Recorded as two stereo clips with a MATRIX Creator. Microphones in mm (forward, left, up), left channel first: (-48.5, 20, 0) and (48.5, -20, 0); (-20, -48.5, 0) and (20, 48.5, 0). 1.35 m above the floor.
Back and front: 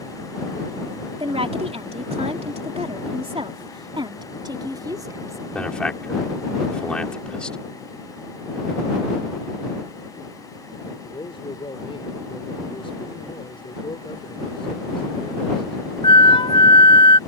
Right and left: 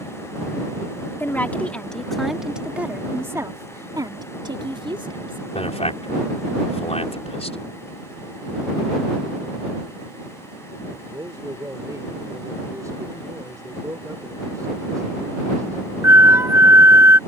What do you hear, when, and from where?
1.2 s a woman speaking: 40° right; by 5.4 s 35° left
5.5 s a man speaking: 120° right
11.0 s a man speaking: 125° left
16.0 s a flute: 130° left